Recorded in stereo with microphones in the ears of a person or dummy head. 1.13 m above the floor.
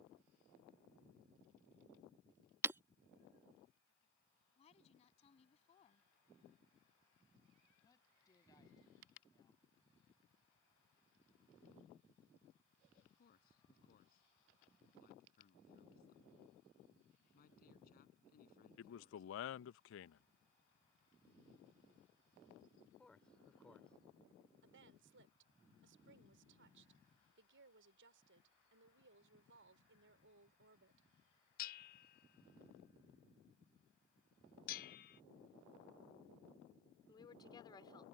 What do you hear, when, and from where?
2.6 s breaking glass: 10° right (ahead or behind)
4.5 s a woman speaking: 35° left (ahead or behind)
7.8 s a woman speaking: 20° left (ahead or behind)
13.2 s a man speaking: 50° left (ahead or behind)
18.8 s a man speaking: 65° left (ahead or behind)
23.0 s a man speaking: 5° left (ahead or behind)
24.6 s a woman speaking: 65° right (ahead or behind)
31.6 s a bell: 50° left (ahead or behind)
37.1 s a woman speaking: 25° left (ahead or behind)